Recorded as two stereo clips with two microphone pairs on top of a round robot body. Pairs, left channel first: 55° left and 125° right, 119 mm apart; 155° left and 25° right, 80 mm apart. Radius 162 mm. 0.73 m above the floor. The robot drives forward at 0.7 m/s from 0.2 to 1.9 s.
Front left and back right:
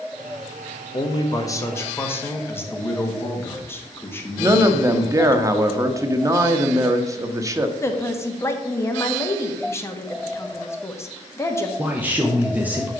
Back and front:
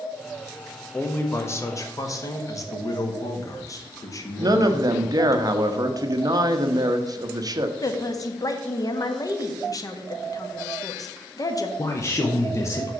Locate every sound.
0.9 s a man speaking: 95° left, 1.5 m; by 5.4 s 125° left, 1.7 m
4.4 s a man speaking: 65° right, 1.0 m
7.8 s a woman speaking: 120° left, 1.4 m
11.8 s a man speaking: 165° left, 1.2 m